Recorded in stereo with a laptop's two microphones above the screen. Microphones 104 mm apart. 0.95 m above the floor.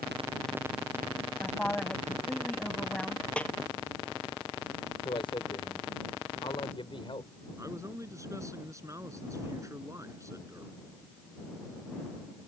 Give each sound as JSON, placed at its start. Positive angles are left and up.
{"t": 1.4, "sound": "a woman speaking", "side_deg": 10}
{"t": 3.4, "sound": "a snare drum", "side_deg": 10}
{"t": 5.0, "sound": "a man speaking", "side_deg": 55}
{"t": 7.6, "sound": "a man speaking", "side_deg": -30}